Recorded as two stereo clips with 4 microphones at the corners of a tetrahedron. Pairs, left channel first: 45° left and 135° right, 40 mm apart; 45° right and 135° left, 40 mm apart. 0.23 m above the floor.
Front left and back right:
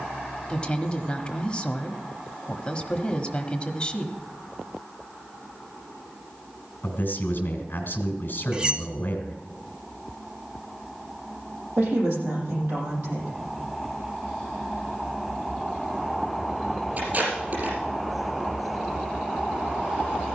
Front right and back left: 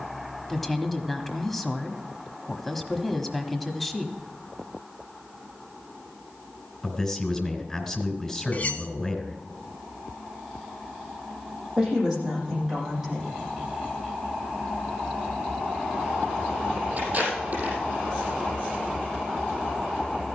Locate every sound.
0.5 s a woman speaking: 30° left, 1.1 m
6.8 s a man speaking: 25° left, 2 m
8.5 s cutlery clinking: 75° right, 0.8 m
11.8 s a woman speaking: 150° right, 8 m
17.0 s tape being pulled: straight behind, 5 m